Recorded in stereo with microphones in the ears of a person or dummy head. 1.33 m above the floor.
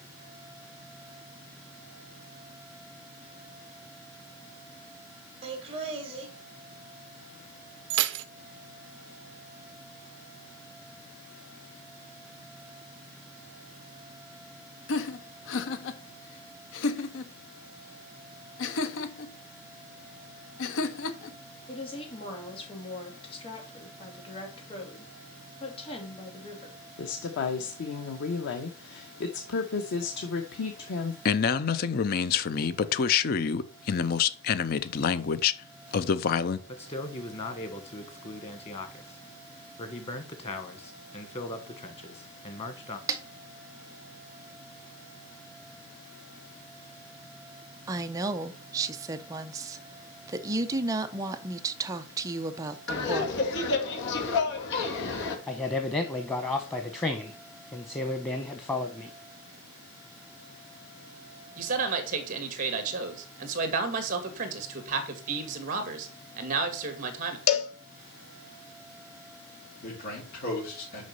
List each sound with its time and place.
5.4 s laughter: 30° right (ahead or behind), 3 m
7.9 s keys jangling: 65° right (ahead or behind), 0.6 m
14.9 s laughter: 70° left (ahead or behind), 1.2 m
21.7 s a woman speaking: 35° left (ahead or behind), 2.5 m
27.0 s a woman speaking: 65° left (ahead or behind), 0.9 m
31.2 s a man speaking: 50° left (ahead or behind), 0.7 m
36.7 s a man speaking: 30° left (ahead or behind), 1.4 m
43.1 s a snare drum: 15° right (ahead or behind), 0.8 m
47.9 s a woman speaking: 20° right (ahead or behind), 0.8 m
52.9 s laughter: 65° left (ahead or behind), 1.9 m
55.5 s a man speaking: 10° left (ahead or behind), 0.8 m
61.6 s a man speaking: 45° right (ahead or behind), 2 m
67.5 s a cowbell: 75° left (ahead or behind), 1.1 m
69.8 s a man speaking: 55° left (ahead or behind), 3.5 m